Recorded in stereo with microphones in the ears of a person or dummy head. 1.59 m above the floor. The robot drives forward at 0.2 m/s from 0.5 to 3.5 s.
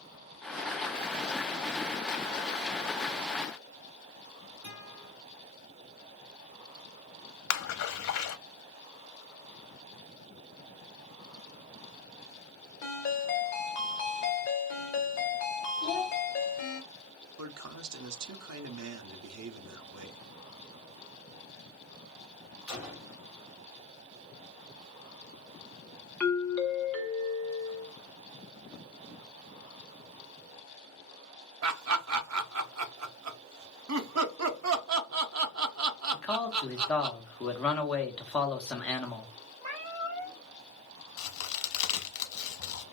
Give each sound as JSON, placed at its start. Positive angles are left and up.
{"t": 4.6, "sound": "a guitar", "side_deg": -20, "distance_m": 1.8}
{"t": 7.5, "sound": "a splash", "side_deg": 80, "distance_m": 0.7}
{"t": 12.8, "sound": "a ringtone", "side_deg": 40, "distance_m": 0.9}
{"t": 15.8, "sound": "a child speaking", "side_deg": 10, "distance_m": 0.9}
{"t": 17.4, "sound": "a man speaking", "side_deg": -85, "distance_m": 0.6}
{"t": 22.7, "sound": "a gunshot", "side_deg": -5, "distance_m": 1.3}
{"t": 26.2, "sound": "a doorbell", "side_deg": 10, "distance_m": 0.8}
{"t": 31.6, "sound": "laughter", "side_deg": -80, "distance_m": 0.7}
{"t": 36.1, "sound": "a man speaking", "side_deg": 10, "distance_m": 1.0}
{"t": 39.6, "sound": "a cat meowing", "side_deg": -30, "distance_m": 1.7}
{"t": 41.2, "sound": "a crack", "side_deg": 75, "distance_m": 0.7}